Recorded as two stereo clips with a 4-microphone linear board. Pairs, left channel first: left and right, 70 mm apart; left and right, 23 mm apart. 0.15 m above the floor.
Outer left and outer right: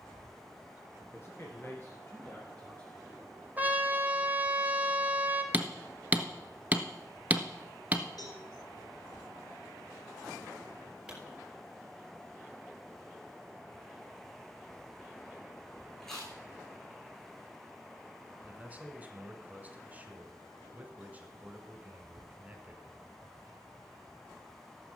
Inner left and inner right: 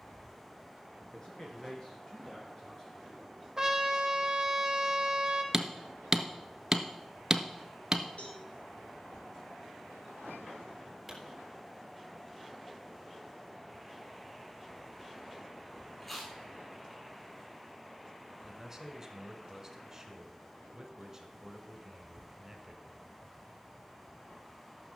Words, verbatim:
Is northwest of the shore, with which a portable dam connected.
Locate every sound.
1.0 s a man speaking: 35° left (ahead or behind), 2.0 m; by 3.5 s 30° left (ahead or behind), 4.5 m
3.6 s a trumpet: 25° right (ahead or behind), 1.1 m
5.5 s hammering: 25° right (ahead or behind), 1.0 m
8.2 s a cowbell: 70° left (ahead or behind), 2.5 m
11.1 s a pop: 15° right (ahead or behind), 3.5 m
16.0 s chewing: 10° left (ahead or behind), 6.5 m
18.4 s a man speaking: 25° right (ahead or behind), 1.7 m